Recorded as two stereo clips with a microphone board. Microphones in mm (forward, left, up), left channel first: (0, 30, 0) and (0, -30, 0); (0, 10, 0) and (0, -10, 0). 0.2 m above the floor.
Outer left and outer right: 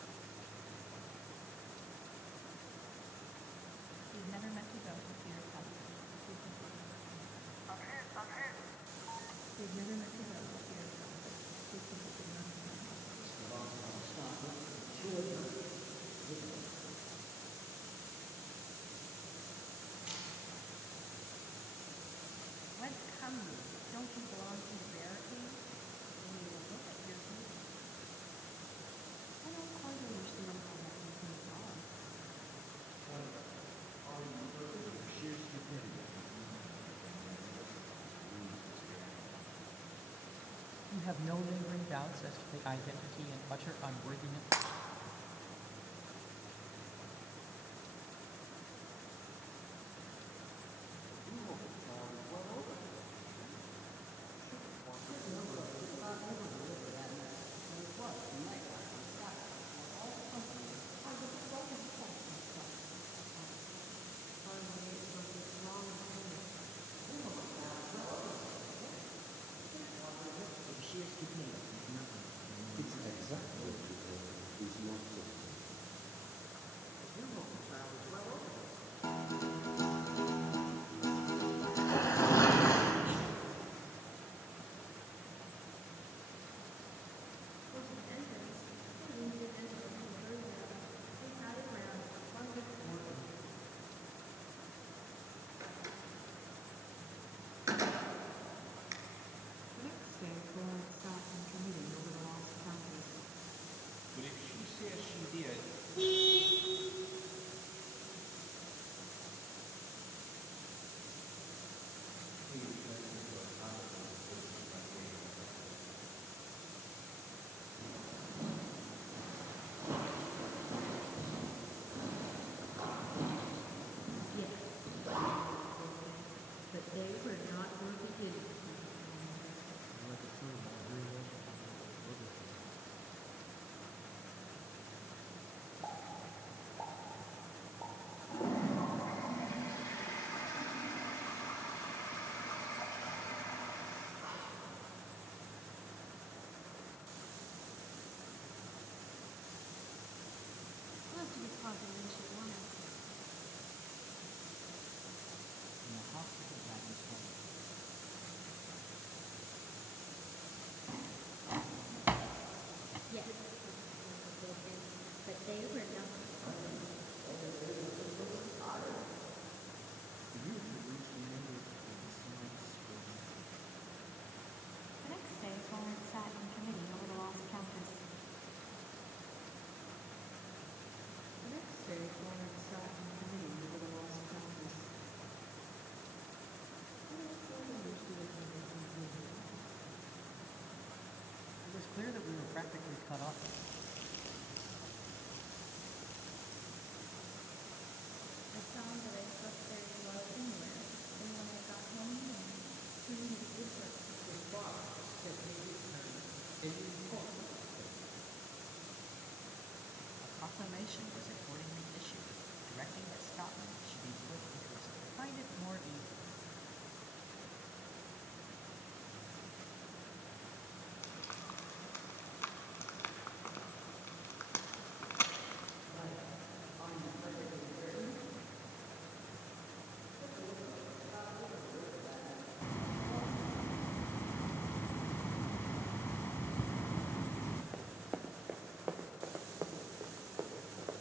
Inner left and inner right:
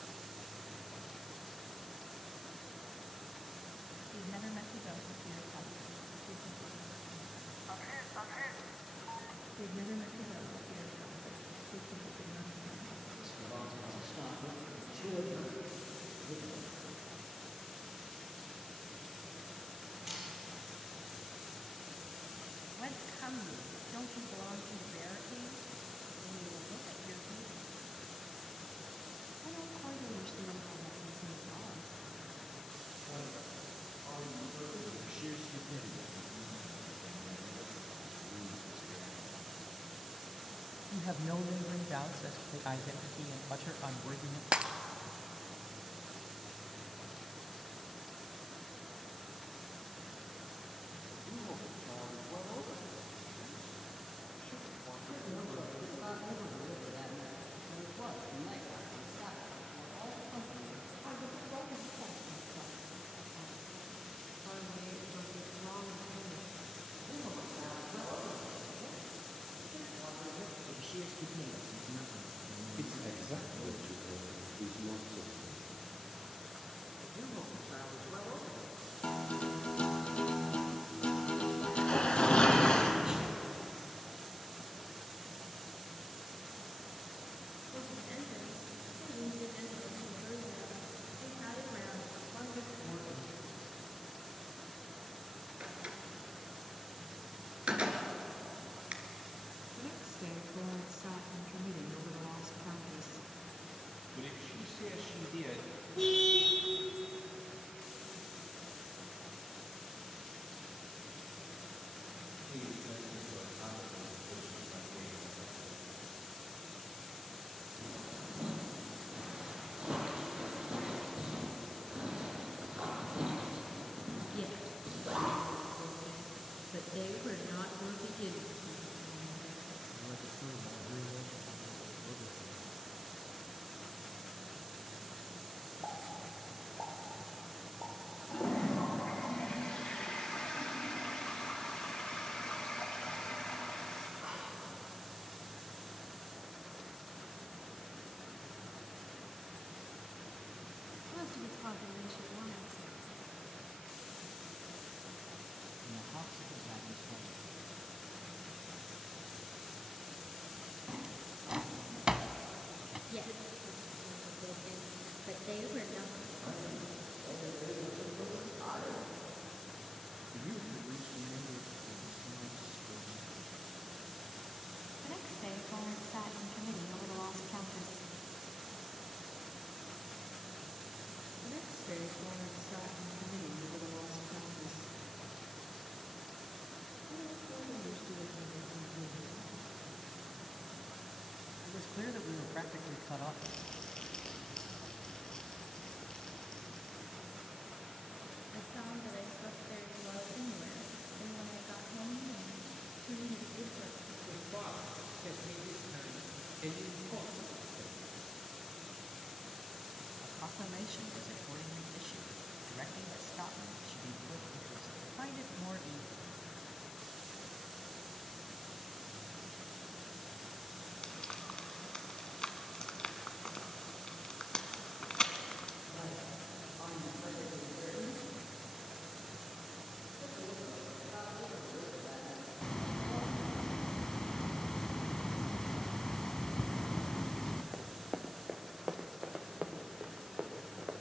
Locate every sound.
4.1 s a woman speaking: 30° left (ahead or behind), 1.2 m; by 7.6 s 55° right (ahead or behind), 2.5 m
7.7 s a man speaking: 5° left (ahead or behind), 1.2 m
9.6 s a woman speaking: 30° right (ahead or behind), 3.5 m
13.1 s a man speaking: 25° right (ahead or behind), 6.5 m
20.1 s a camera shutter: 15° right (ahead or behind), 6.5 m
22.8 s a woman speaking: 35° left (ahead or behind), 1.3 m
29.4 s a woman speaking: 30° left (ahead or behind), 1.7 m
33.0 s a woman speaking: centre (ahead or behind), 8.5 m
34.9 s a man speaking: 30° right (ahead or behind), 3 m
40.9 s a woman speaking: 10° right (ahead or behind), 1.0 m
44.5 s breaking glass: 55° right (ahead or behind), 0.9 m
51.1 s a man speaking: 60° left (ahead or behind), 4 m
55.1 s a man speaking: 35° right (ahead or behind), 1.9 m
61.0 s a woman speaking: 75° right (ahead or behind), 5 m
64.4 s a woman speaking: 50° left (ahead or behind), 2.5 m
66.9 s a man speaking: 80° right, 7 m
70.7 s a man speaking: 10° right (ahead or behind), 2 m
72.8 s a man speaking: 75° right (ahead or behind), 3.5 m
77.0 s a man speaking: 20° left (ahead or behind), 3.5 m
79.0 s a guitar: 70° left (ahead or behind), 2.5 m
81.6 s tearing paper: 65° left (ahead or behind), 3 m
83.0 s a whoosh: 35° right (ahead or behind), 4.5 m
87.7 s a woman speaking: 45° right (ahead or behind), 3.5 m
92.2 s a man speaking: 45° left (ahead or behind), 6 m
95.6 s a door slam: 65° right (ahead or behind), 2 m
99.8 s a woman speaking: 30° right (ahead or behind), 2 m
104.2 s a man speaking: centre (ahead or behind), 1.7 m
106.0 s a car horn: 10° left (ahead or behind), 5.5 m
112.5 s a man speaking: 75° right (ahead or behind), 8.5 m
117.8 s a zipper: 55° right (ahead or behind), 8.5 m
124.3 s a woman speaking: 45° left (ahead or behind), 2.5 m
129.8 s a man speaking: 20° left (ahead or behind), 2.5 m
135.8 s a pop: 5° right (ahead or behind), 5 m
138.3 s a toilet flushing: 75° left (ahead or behind), 8 m
144.2 s breathing: 65° right (ahead or behind), 8 m
151.1 s a woman speaking: 10° right (ahead or behind), 1.3 m
155.8 s a man speaking: 20° right (ahead or behind), 1.5 m
160.9 s a drawer: 35° right (ahead or behind), 0.9 m
163.1 s a woman speaking: 35° right (ahead or behind), 3 m
166.1 s a man speaking: 80° right, 8.5 m
170.3 s a man speaking: 60° right (ahead or behind), 2.5 m
175.0 s a woman speaking: 30° left (ahead or behind), 1.8 m
181.4 s a woman speaking: 45° right (ahead or behind), 2.5 m
187.1 s a woman speaking: 55° left (ahead or behind), 3.5 m
191.7 s a man speaking: 15° left (ahead or behind), 1.2 m
193.4 s crumpling: 35° left (ahead or behind), 2.5 m
198.5 s a woman speaking: 45° left (ahead or behind), 2.5 m
204.3 s a man speaking: 70° right (ahead or behind), 4 m
210.2 s a man speaking: 10° right (ahead or behind), 1.5 m
215.0 s a man speaking: 20° left (ahead or behind), 1.0 m
221.0 s frying: 45° left (ahead or behind), 1.2 m
225.8 s a woman speaking: 30° right (ahead or behind), 8.5 m
230.2 s a man speaking: 75° right (ahead or behind), 10 m
232.6 s a hiss: 40° left (ahead or behind), 1.4 m
237.7 s running footsteps: 10° left (ahead or behind), 1.7 m; by 241.0 s 70° right (ahead or behind), 3 m